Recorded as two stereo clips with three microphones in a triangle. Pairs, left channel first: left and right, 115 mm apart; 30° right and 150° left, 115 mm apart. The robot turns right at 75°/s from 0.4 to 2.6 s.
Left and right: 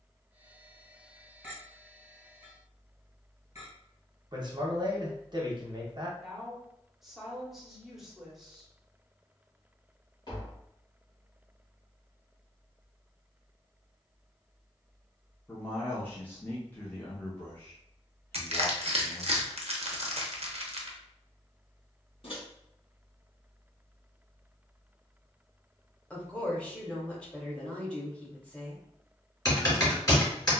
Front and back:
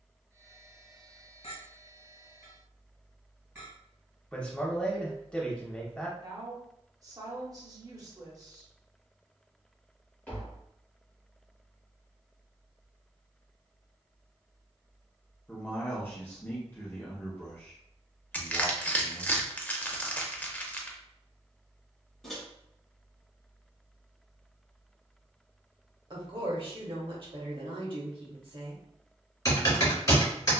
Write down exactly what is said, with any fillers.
With Marmalade, Debbie can make that. Now, silence is useless. For miles she sneaked through the underbrush and watched the neighbors. "Of course, you know much better than I do," he would say.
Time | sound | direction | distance
1.4 | a clink | 15° right | 2.0 m
4.3 | a man speaking | 105° right | 0.8 m
6.2 | a woman speaking | straight behind | 0.9 m
10.3 | tapping | 45° left | 1.4 m
15.5 | a man speaking | 25° left | 0.8 m
18.3 | crushing | 105° right | 0.6 m
22.2 | a microwave | 55° left | 1.3 m
26.1 | a woman speaking | 165° left | 1.0 m
29.4 | typing on a keyboard | 30° left | 1.8 m